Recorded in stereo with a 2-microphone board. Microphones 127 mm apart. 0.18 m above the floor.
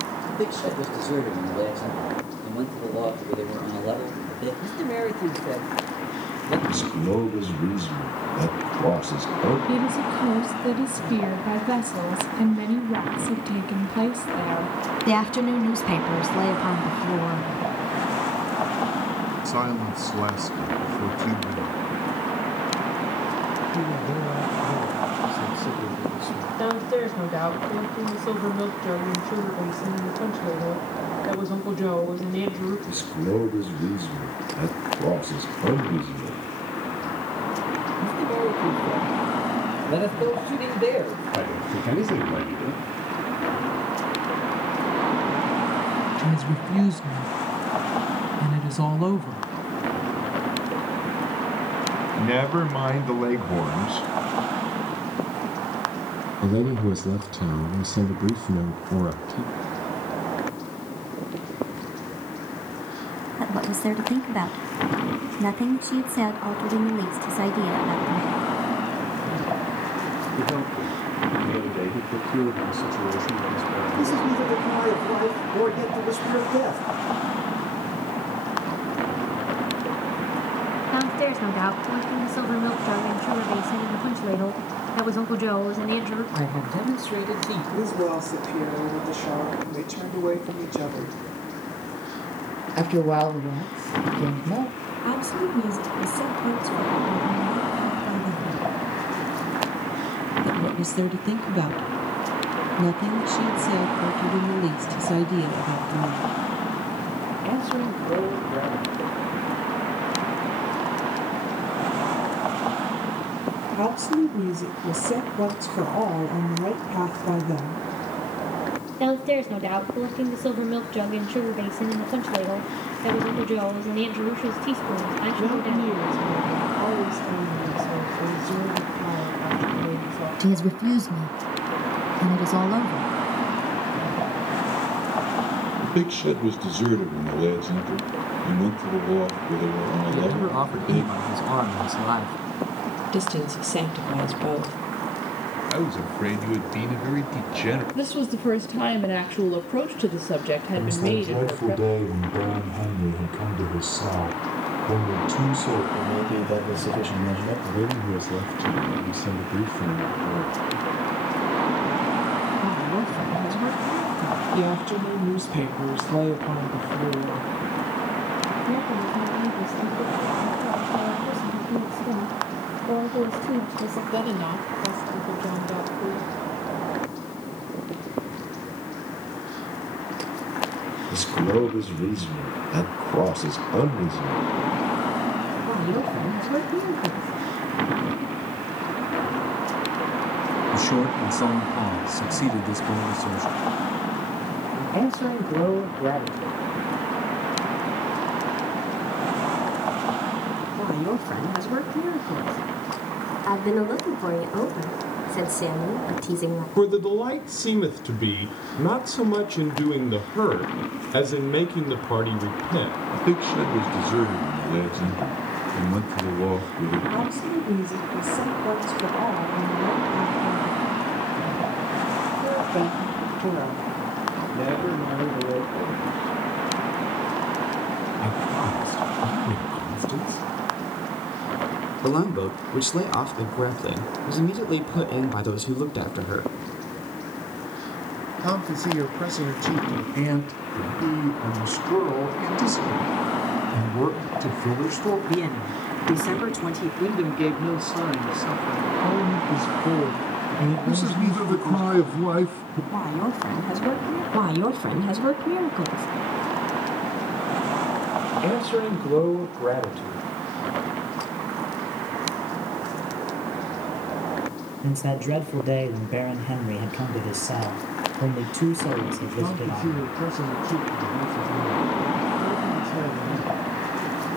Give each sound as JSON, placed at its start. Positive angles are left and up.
{"t": 0.3, "sound": "a man speaking", "side_deg": -20, "distance_m": 7.5}
{"t": 4.6, "sound": "a man speaking", "side_deg": -5, "distance_m": 3.0}
{"t": 6.7, "sound": "a man speaking", "side_deg": -5, "distance_m": 4.0}
{"t": 9.7, "sound": "a woman speaking", "side_deg": -40, "distance_m": 2.0}
{"t": 15.1, "sound": "a woman speaking", "side_deg": 10, "distance_m": 1.3}
{"t": 19.4, "sound": "a man speaking", "side_deg": -30, "distance_m": 1.4}
{"t": 23.7, "sound": "a man speaking", "side_deg": -15, "distance_m": 3.0}
{"t": 26.6, "sound": "a woman speaking", "side_deg": -10, "distance_m": 6.5}
{"t": 32.9, "sound": "a man speaking", "side_deg": -15, "distance_m": 3.0}
{"t": 38.0, "sound": "a man speaking", "side_deg": -15, "distance_m": 5.0}
{"t": 41.3, "sound": "a man speaking", "side_deg": -35, "distance_m": 8.5}
{"t": 46.2, "sound": "a woman speaking", "side_deg": 0, "distance_m": 1.1}
{"t": 52.2, "sound": "a man speaking", "side_deg": -10, "distance_m": 1.3}
{"t": 56.4, "sound": "a man speaking", "side_deg": -35, "distance_m": 1.6}
{"t": 63.4, "sound": "a woman speaking", "side_deg": -15, "distance_m": 1.1}
{"t": 70.4, "sound": "a man speaking", "side_deg": -30, "distance_m": 6.0}
{"t": 74.0, "sound": "a man speaking", "side_deg": -65, "distance_m": 8.0}
{"t": 80.9, "sound": "a woman speaking", "side_deg": 20, "distance_m": 1.6}
{"t": 86.3, "sound": "a man speaking", "side_deg": -30, "distance_m": 3.5}
{"t": 87.7, "sound": "a woman speaking", "side_deg": -55, "distance_m": 9.0}
{"t": 92.8, "sound": "a woman speaking", "side_deg": -5, "distance_m": 3.5}
{"t": 95.0, "sound": "a woman speaking", "side_deg": 50, "distance_m": 1.6}
{"t": 100.4, "sound": "a woman speaking", "side_deg": -50, "distance_m": 2.5}
{"t": 107.3, "sound": "a man speaking", "side_deg": -75, "distance_m": 6.0}
{"t": 113.8, "sound": "a woman speaking", "side_deg": -65, "distance_m": 3.0}
{"t": 119.0, "sound": "a woman speaking", "side_deg": -60, "distance_m": 4.5}
{"t": 125.4, "sound": "a woman speaking", "side_deg": -70, "distance_m": 4.0}
{"t": 130.4, "sound": "a woman speaking", "side_deg": -30, "distance_m": 1.4}
{"t": 135.8, "sound": "a man speaking", "side_deg": -60, "distance_m": 3.5}
{"t": 140.1, "sound": "a man speaking", "side_deg": -35, "distance_m": 1.4}
{"t": 143.1, "sound": "a woman speaking", "side_deg": -60, "distance_m": 4.5}
{"t": 145.7, "sound": "a man speaking", "side_deg": -5, "distance_m": 3.0}
{"t": 147.9, "sound": "a woman speaking", "side_deg": 15, "distance_m": 3.5}
{"t": 150.8, "sound": "a man speaking", "side_deg": -40, "distance_m": 5.0}
{"t": 155.9, "sound": "a man speaking", "side_deg": -60, "distance_m": 5.5}
{"t": 157.6, "sound": "a man speaking", "side_deg": -15, "distance_m": 2.0}
{"t": 162.6, "sound": "a woman speaking", "side_deg": -35, "distance_m": 1.8}
{"t": 164.5, "sound": "a woman speaking", "side_deg": -70, "distance_m": 4.5}
{"t": 168.7, "sound": "a woman speaking", "side_deg": -70, "distance_m": 3.0}
{"t": 174.1, "sound": "a woman speaking", "side_deg": -45, "distance_m": 5.0}
{"t": 181.1, "sound": "a man speaking", "side_deg": -5, "distance_m": 3.5}
{"t": 185.7, "sound": "a woman speaking", "side_deg": -45, "distance_m": 2.5}
{"t": 190.7, "sound": "a man speaking", "side_deg": 25, "distance_m": 1.1}
{"t": 194.8, "sound": "a man speaking", "side_deg": -25, "distance_m": 6.5}
{"t": 200.8, "sound": "a woman speaking", "side_deg": -30, "distance_m": 2.5}
{"t": 203.5, "sound": "a woman speaking", "side_deg": 20, "distance_m": 1.4}
{"t": 206.8, "sound": "a man speaking", "side_deg": 30, "distance_m": 1.3}
{"t": 213.1, "sound": "a man speaking", "side_deg": -15, "distance_m": 1.9}
{"t": 217.1, "sound": "a woman speaking", "side_deg": -40, "distance_m": 7.5}
{"t": 222.4, "sound": "a woman speaking", "side_deg": -75, "distance_m": 6.5}
{"t": 224.5, "sound": "a man speaking", "side_deg": -60, "distance_m": 10.0}
{"t": 228.2, "sound": "a woman speaking", "side_deg": 10, "distance_m": 1.5}
{"t": 232.0, "sound": "a man speaking", "side_deg": 45, "distance_m": 1.3}
{"t": 238.4, "sound": "a man speaking", "side_deg": -30, "distance_m": 2.0}
{"t": 240.2, "sound": "a man speaking", "side_deg": 20, "distance_m": 1.7}
{"t": 245.3, "sound": "a man speaking", "side_deg": 10, "distance_m": 1.2}
{"t": 247.0, "sound": "a man speaking", "side_deg": -10, "distance_m": 1.3}
{"t": 249.0, "sound": "a man speaking", "side_deg": -10, "distance_m": 4.5}
{"t": 250.9, "sound": "a man speaking", "side_deg": -15, "distance_m": 1.9}
{"t": 252.9, "sound": "a woman speaking", "side_deg": 25, "distance_m": 1.2}
{"t": 254.3, "sound": "a woman speaking", "side_deg": -40, "distance_m": 1.5}
{"t": 258.2, "sound": "a man speaking", "side_deg": -10, "distance_m": 6.5}
{"t": 264.8, "sound": "a man speaking", "side_deg": -65, "distance_m": 3.0}
{"t": 269.4, "sound": "a man speaking", "side_deg": -25, "distance_m": 2.5}